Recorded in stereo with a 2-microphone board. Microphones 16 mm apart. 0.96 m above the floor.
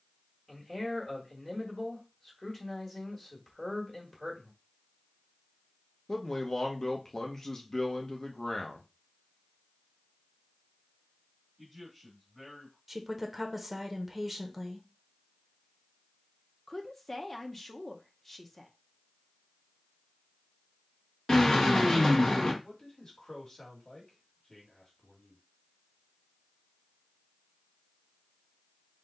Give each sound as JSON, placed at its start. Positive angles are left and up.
{"t": 0.5, "sound": "a man speaking", "side_deg": 35, "distance_m": 1.4}
{"t": 6.1, "sound": "a man speaking", "side_deg": 35, "distance_m": 0.7}
{"t": 11.6, "sound": "a man speaking", "side_deg": 5, "distance_m": 2.0}
{"t": 12.9, "sound": "a woman speaking", "side_deg": 0, "distance_m": 0.7}
{"t": 16.7, "sound": "a woman speaking", "side_deg": 20, "distance_m": 0.7}
{"t": 21.3, "sound": "a drill", "side_deg": 75, "distance_m": 1.4}
{"t": 22.6, "sound": "a man speaking", "side_deg": 60, "distance_m": 1.7}